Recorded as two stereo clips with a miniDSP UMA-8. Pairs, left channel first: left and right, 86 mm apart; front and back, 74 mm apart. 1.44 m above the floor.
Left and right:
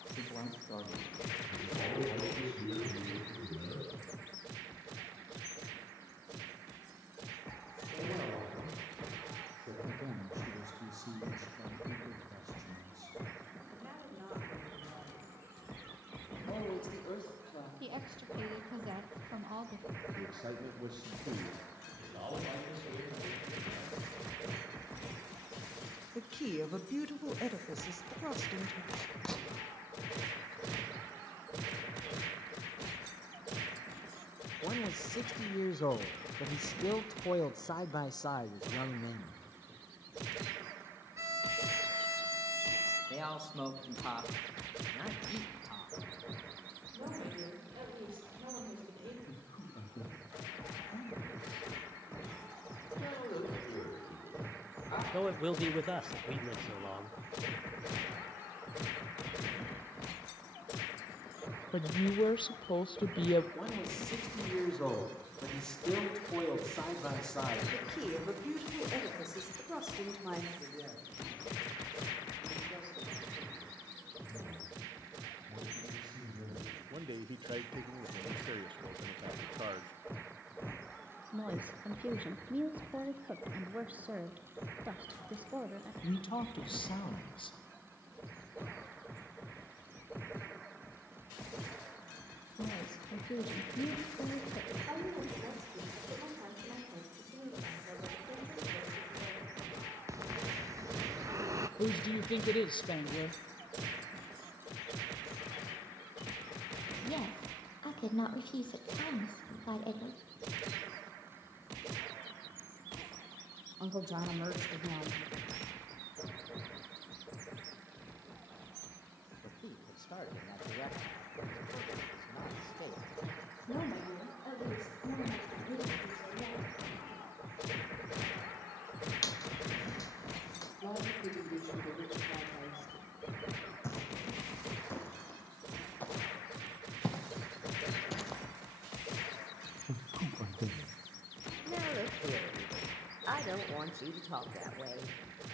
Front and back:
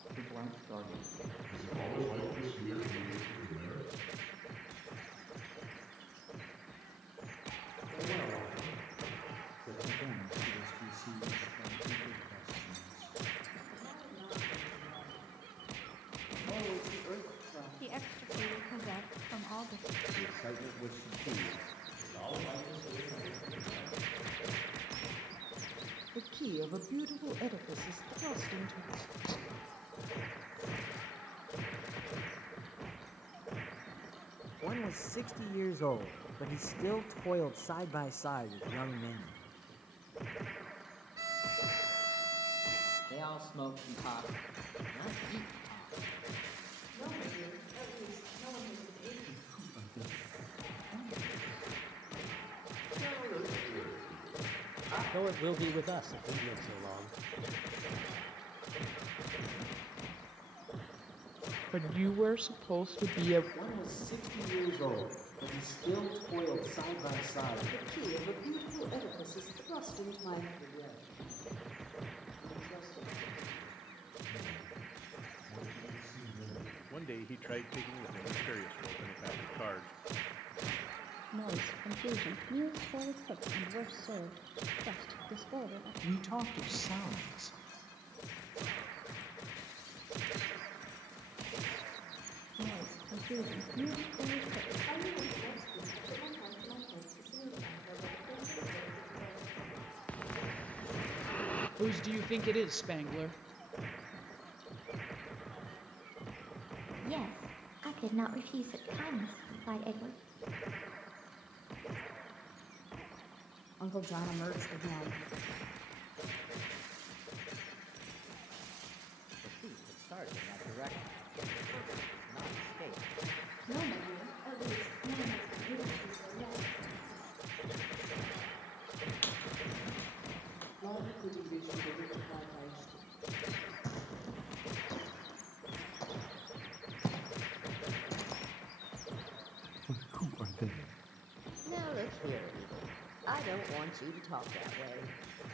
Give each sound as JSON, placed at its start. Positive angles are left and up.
{"t": 0.1, "sound": "a man speaking", "azimuth_deg": 130, "distance_m": 2.0}
{"t": 1.5, "sound": "a man speaking", "azimuth_deg": 95, "distance_m": 9.5}
{"t": 7.9, "sound": "a man speaking", "azimuth_deg": -75, "distance_m": 4.5}
{"t": 9.8, "sound": "a man speaking", "azimuth_deg": -135, "distance_m": 2.0}
{"t": 13.7, "sound": "a woman speaking", "azimuth_deg": -160, "distance_m": 5.5}
{"t": 16.5, "sound": "a woman speaking", "azimuth_deg": 70, "distance_m": 4.0}
{"t": 17.8, "sound": "a woman speaking", "azimuth_deg": -70, "distance_m": 1.5}
{"t": 20.2, "sound": "a man speaking", "azimuth_deg": -55, "distance_m": 1.8}
{"t": 22.0, "sound": "a man speaking", "azimuth_deg": -85, "distance_m": 9.0}
{"t": 26.1, "sound": "a woman speaking", "azimuth_deg": 180, "distance_m": 1.7}
{"t": 28.9, "sound": "writing", "azimuth_deg": 5, "distance_m": 1.3}
{"t": 34.6, "sound": "a man speaking", "azimuth_deg": 55, "distance_m": 0.6}
{"t": 41.2, "sound": "a violin", "azimuth_deg": -140, "distance_m": 3.5}
{"t": 43.1, "sound": "a man speaking", "azimuth_deg": -5, "distance_m": 1.9}
{"t": 46.9, "sound": "a woman speaking", "azimuth_deg": -80, "distance_m": 6.5}
{"t": 49.3, "sound": "a man speaking", "azimuth_deg": 110, "distance_m": 3.5}
{"t": 52.9, "sound": "a woman speaking", "azimuth_deg": 110, "distance_m": 6.0}
{"t": 55.1, "sound": "a man speaking", "azimuth_deg": -170, "distance_m": 0.9}
{"t": 61.7, "sound": "a woman speaking", "azimuth_deg": 105, "distance_m": 0.7}
{"t": 63.5, "sound": "a man speaking", "azimuth_deg": 5, "distance_m": 3.5}
{"t": 67.7, "sound": "a woman speaking", "azimuth_deg": -5, "distance_m": 4.0}
{"t": 70.6, "sound": "a man speaking", "azimuth_deg": -15, "distance_m": 4.0}
{"t": 74.3, "sound": "a man speaking", "azimuth_deg": -125, "distance_m": 7.5}
{"t": 76.9, "sound": "a man speaking", "azimuth_deg": -70, "distance_m": 0.8}
{"t": 81.3, "sound": "a woman speaking", "azimuth_deg": -160, "distance_m": 1.3}
{"t": 86.0, "sound": "a man speaking", "azimuth_deg": 90, "distance_m": 1.6}
{"t": 92.6, "sound": "a woman speaking", "azimuth_deg": 120, "distance_m": 2.5}
{"t": 94.9, "sound": "a woman speaking", "azimuth_deg": -40, "distance_m": 6.0}
{"t": 100.1, "sound": "breathing", "azimuth_deg": -65, "distance_m": 0.8}
{"t": 101.8, "sound": "a woman speaking", "azimuth_deg": 95, "distance_m": 1.0}
{"t": 107.0, "sound": "a woman speaking", "azimuth_deg": 110, "distance_m": 2.5}
{"t": 113.8, "sound": "a woman speaking", "azimuth_deg": -50, "distance_m": 1.9}
{"t": 119.4, "sound": "a man speaking", "azimuth_deg": 125, "distance_m": 1.3}
{"t": 123.7, "sound": "a woman speaking", "azimuth_deg": 65, "distance_m": 3.0}
{"t": 129.2, "sound": "a squeak", "azimuth_deg": 55, "distance_m": 0.5}
{"t": 130.8, "sound": "a woman speaking", "azimuth_deg": 40, "distance_m": 3.5}
{"t": 133.8, "sound": "footsteps", "azimuth_deg": 35, "distance_m": 3.5}
{"t": 139.9, "sound": "a man speaking", "azimuth_deg": -70, "distance_m": 1.0}
{"t": 141.7, "sound": "a woman speaking", "azimuth_deg": -150, "distance_m": 1.4}